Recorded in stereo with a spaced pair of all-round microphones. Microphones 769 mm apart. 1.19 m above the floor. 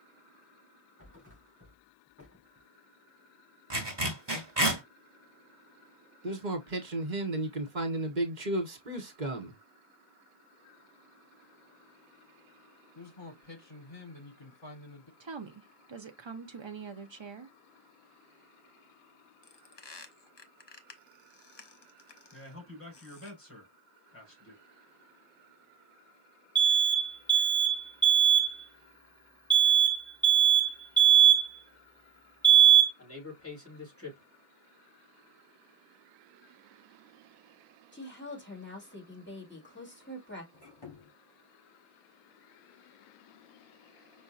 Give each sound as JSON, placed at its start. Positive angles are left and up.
{"t": 1.0, "sound": "a thud", "side_deg": 15, "distance_m": 3.5}
{"t": 3.7, "sound": "a zipper", "side_deg": -30, "distance_m": 1.3}
{"t": 6.2, "sound": "a man speaking", "side_deg": -70, "distance_m": 1.2}
{"t": 12.9, "sound": "a man speaking", "side_deg": 35, "distance_m": 4.5}
{"t": 15.2, "sound": "a woman speaking", "side_deg": -40, "distance_m": 0.6}
{"t": 19.4, "sound": "a squeak", "side_deg": 35, "distance_m": 0.7}
{"t": 22.3, "sound": "a man speaking", "side_deg": 15, "distance_m": 3.5}
{"t": 26.6, "sound": "an alarm", "side_deg": -5, "distance_m": 1.8}
{"t": 33.0, "sound": "a man speaking", "side_deg": 15, "distance_m": 2.5}
{"t": 37.9, "sound": "a woman speaking", "side_deg": 15, "distance_m": 2.0}
{"t": 40.5, "sound": "a squeak", "side_deg": 30, "distance_m": 1.4}